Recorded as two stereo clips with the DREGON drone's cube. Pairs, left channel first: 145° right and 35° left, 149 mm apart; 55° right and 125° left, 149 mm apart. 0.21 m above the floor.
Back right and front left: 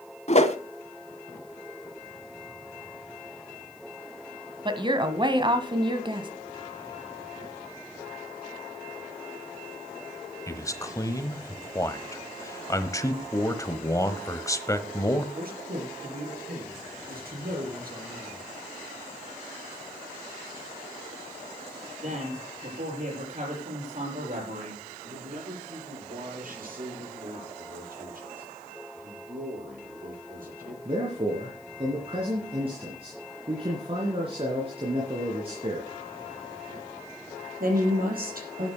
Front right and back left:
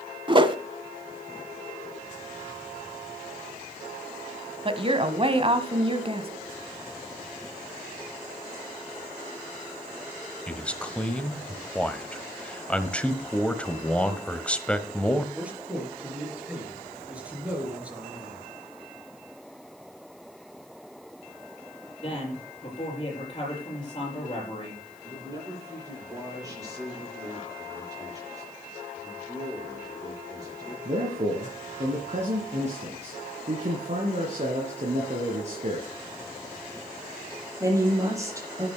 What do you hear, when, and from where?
0.3 s a whoosh: 175° left, 0.9 m
4.7 s a woman speaking: 85° left, 1.5 m
10.5 s a man speaking: 125° right, 1.1 m
15.3 s a man speaking: 45° left, 3.5 m
22.0 s a woman speaking: straight ahead, 6.5 m
25.0 s a man speaking: 60° left, 8 m
30.9 s a man speaking: 85° left, 3 m
37.6 s a woman speaking: 55° left, 6 m